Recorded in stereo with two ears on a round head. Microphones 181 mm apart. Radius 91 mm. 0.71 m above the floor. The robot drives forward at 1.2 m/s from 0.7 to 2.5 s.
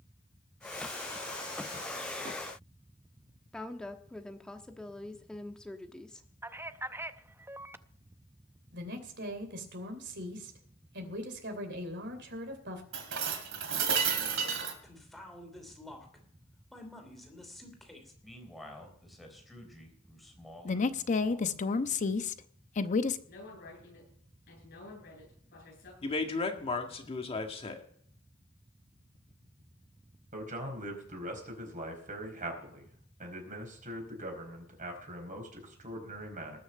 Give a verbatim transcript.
Bound up with impossibilities and absurdities. I'm hit, I'm hit. The next day, the storm ceased, and we discovered a large herd of buffalo. Confound this lock. My money's in the suitcase. Meanwhile, the sastrugi grew small. The next day, the storm ceased, and we dis- No one wrote in it, and no one read it, but herself. You may direct Marx to do as I have said. So John lived the rest of his life very happily, and administered the government after a most extraordinary manner.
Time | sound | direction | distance
3.5 | a woman speaking | 5° left (ahead or behind) | 1.0 m
6.4 | a man speaking | 10° right (ahead or behind) | 0.6 m
8.7 | a woman speaking | 60° right (ahead or behind) | 3 m
12.9 | dishes clattering | 65° right (ahead or behind) | 2.5 m
14.8 | a man speaking | centre (ahead or behind) | 3 m
18.2 | a man speaking | centre (ahead or behind) | 3.5 m
20.6 | a woman speaking | 35° left (ahead or behind) | 0.8 m
23.3 | a woman speaking | 50° left (ahead or behind) | 10 m
26.0 | a man speaking | 30° left (ahead or behind) | 1.9 m
30.3 | a man speaking | 40° right (ahead or behind) | 4.5 m